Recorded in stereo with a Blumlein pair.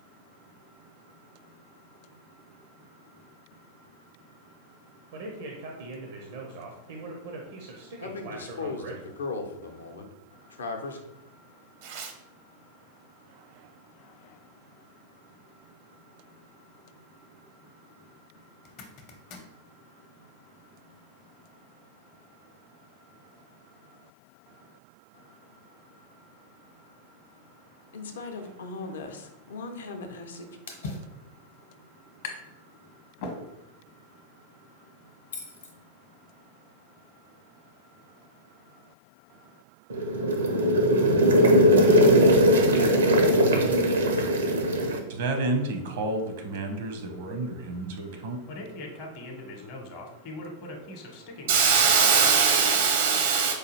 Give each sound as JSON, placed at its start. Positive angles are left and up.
{"t": 5.1, "sound": "a man speaking", "azimuth_deg": -60, "distance_m": 0.6}
{"t": 8.0, "sound": "a man speaking", "azimuth_deg": 70, "distance_m": 0.6}
{"t": 11.8, "sound": "tearing paper", "azimuth_deg": -45, "distance_m": 0.6}
{"t": 18.6, "sound": "a zipper", "azimuth_deg": 40, "distance_m": 0.7}
{"t": 27.9, "sound": "a woman speaking", "azimuth_deg": 65, "distance_m": 0.5}
{"t": 30.7, "sound": "a splash", "azimuth_deg": 60, "distance_m": 0.8}
{"t": 32.2, "sound": "tapping", "azimuth_deg": 50, "distance_m": 0.9}
{"t": 35.3, "sound": "keys jangling", "azimuth_deg": 65, "distance_m": 0.8}
{"t": 39.9, "sound": "boiling", "azimuth_deg": -70, "distance_m": 0.6}
{"t": 45.1, "sound": "a man speaking", "azimuth_deg": -55, "distance_m": 0.7}
{"t": 48.5, "sound": "a man speaking", "azimuth_deg": 40, "distance_m": 0.8}
{"t": 51.5, "sound": "a hiss", "azimuth_deg": -55, "distance_m": 0.6}